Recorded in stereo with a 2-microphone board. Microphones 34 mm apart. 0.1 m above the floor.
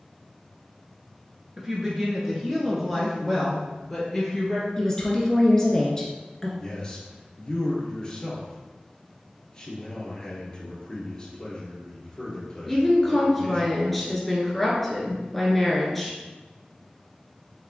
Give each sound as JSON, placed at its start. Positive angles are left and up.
{"t": 1.6, "sound": "a woman speaking", "side_deg": -20, "distance_m": 1.2}
{"t": 4.8, "sound": "a woman speaking", "side_deg": 20, "distance_m": 1.1}
{"t": 6.6, "sound": "a man speaking", "side_deg": 20, "distance_m": 1.8}
{"t": 12.7, "sound": "a woman speaking", "side_deg": 5, "distance_m": 1.2}